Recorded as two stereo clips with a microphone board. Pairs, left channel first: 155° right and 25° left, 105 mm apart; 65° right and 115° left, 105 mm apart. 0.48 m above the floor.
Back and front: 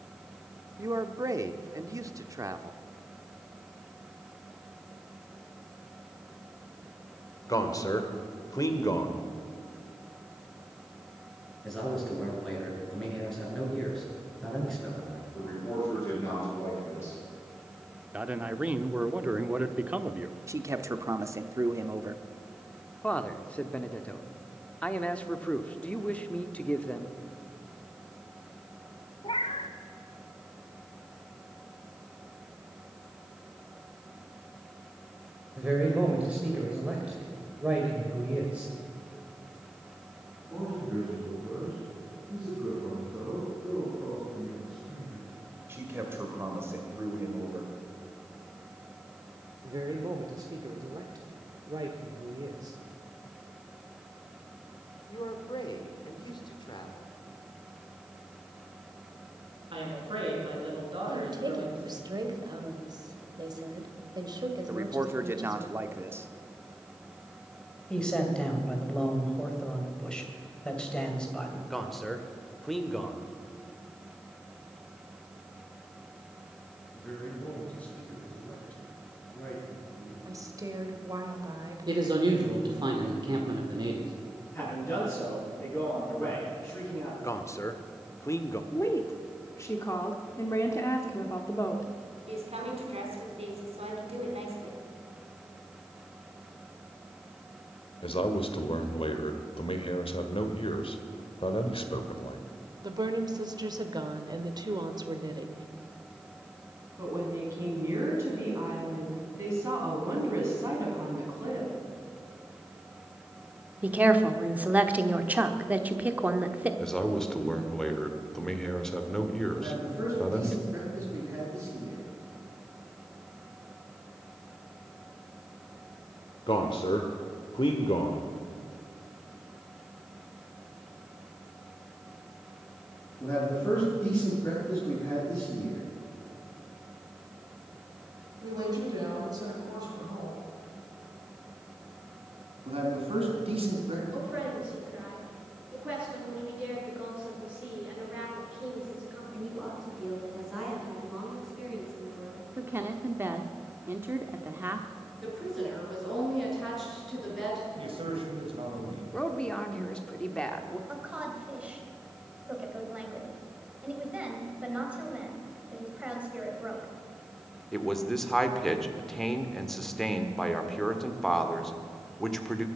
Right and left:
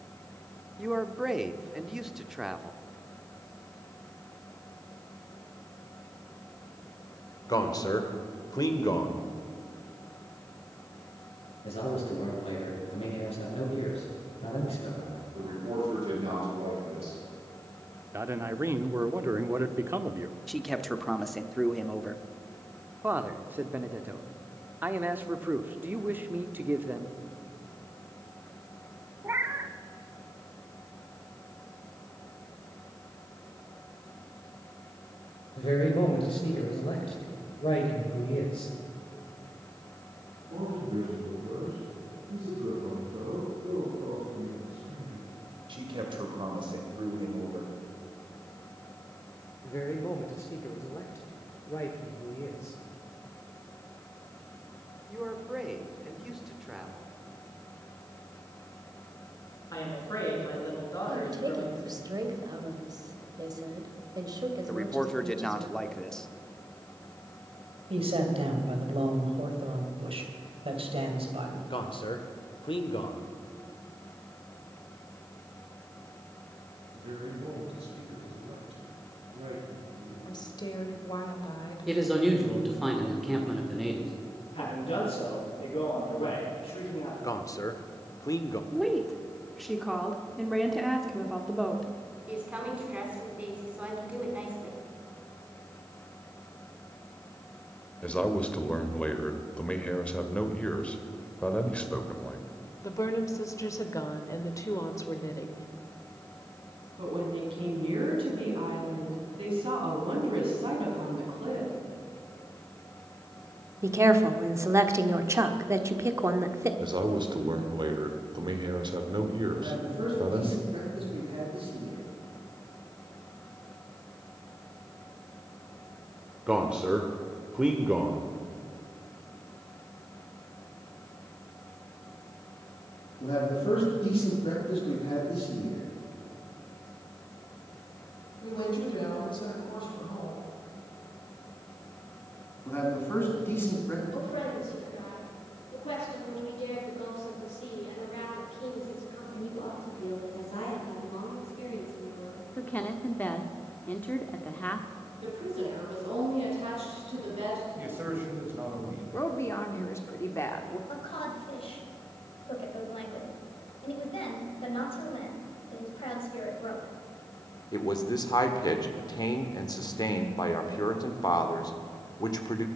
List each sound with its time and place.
0.8 s a man speaking: 30° left, 0.7 m
7.5 s a man speaking: 110° right, 1.6 m
11.6 s a man speaking: 70° right, 7 m
15.3 s a man speaking: 135° left, 7.5 m
18.1 s a man speaking: 85° left, 0.7 m
20.5 s a man speaking: 20° left, 0.7 m
23.0 s a man speaking: 145° left, 0.9 m
29.2 s a cat meowing: straight behind, 0.7 m
35.6 s a man speaking: 55° right, 2 m
40.5 s a man speaking: 105° left, 6 m
45.7 s a man speaking: 85° left, 2 m
49.6 s a man speaking: 15° right, 1.2 m
55.1 s a man speaking: 165° right, 1.8 m
59.7 s a woman speaking: 15° right, 5 m
61.1 s a woman speaking: 65° left, 2.0 m
64.7 s a man speaking: 10° left, 0.8 m
67.9 s a man speaking: 120° left, 2.5 m
71.7 s a man speaking: 70° right, 1.4 m
76.9 s a man speaking: 125° left, 6.5 m
80.2 s a woman speaking: 30° right, 2.5 m
81.9 s a man speaking: 25° left, 1.7 m
84.5 s a man speaking: 85° right, 7 m
87.2 s a man speaking: 110° right, 1.1 m
88.7 s a woman speaking: 155° right, 1.2 m
92.3 s a woman speaking: 35° left, 4 m
98.0 s a man speaking: 145° right, 1.4 m
102.8 s a woman speaking: 15° right, 1.4 m
107.0 s a woman speaking: 85° left, 5 m
113.8 s a woman speaking: 85° left, 1.0 m
116.8 s a man speaking: 120° left, 1.7 m
119.5 s a man speaking: 90° left, 6.5 m
126.5 s a man speaking: 170° right, 1.1 m
133.2 s a man speaking: 90° right, 6 m
138.4 s a woman speaking: 30° right, 7.5 m
142.7 s a man speaking: straight ahead, 4 m
144.1 s a woman speaking: 55° right, 7.5 m
149.3 s a woman speaking: 65° right, 6 m
152.6 s a woman speaking: 15° right, 0.8 m
155.2 s a woman speaking: 115° left, 6 m
157.8 s a man speaking: 45° left, 2.5 m
159.1 s a woman speaking: 85° right, 1.2 m
160.9 s a woman speaking: 55° right, 3 m
167.7 s a man speaking: 70° right, 1.5 m